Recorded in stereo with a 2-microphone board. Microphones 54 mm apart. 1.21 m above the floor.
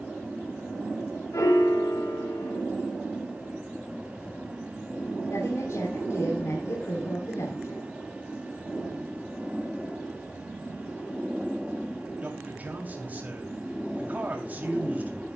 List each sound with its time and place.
1.3 s a piano: 80° left, 3.5 m
5.3 s a woman speaking: 70° left (ahead or behind), 3.5 m
12.2 s a man speaking: 30° right (ahead or behind), 3 m